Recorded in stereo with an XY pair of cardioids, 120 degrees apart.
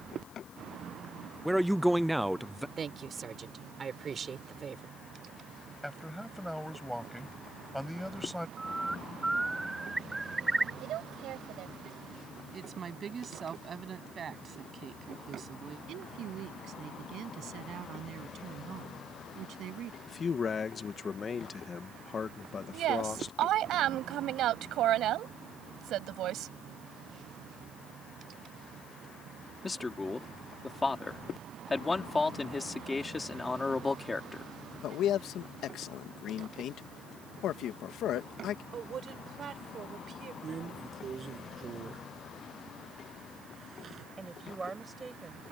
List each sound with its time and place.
1.4 s a man speaking: straight ahead
2.8 s a woman speaking: 35° right
5.8 s a man speaking: 5° left
8.6 s a bird: 10° right
10.8 s a woman speaking: 65° right
12.5 s a woman speaking: 35° right
15.9 s a woman speaking: 60° right
20.1 s a man speaking: 35° left
22.7 s a woman speaking: 65° right
29.6 s a man speaking: 20° left
34.8 s a man speaking: 65° left
38.7 s a woman speaking: 45° right
40.4 s a drawer: 35° right
44.2 s a woman speaking: 20° right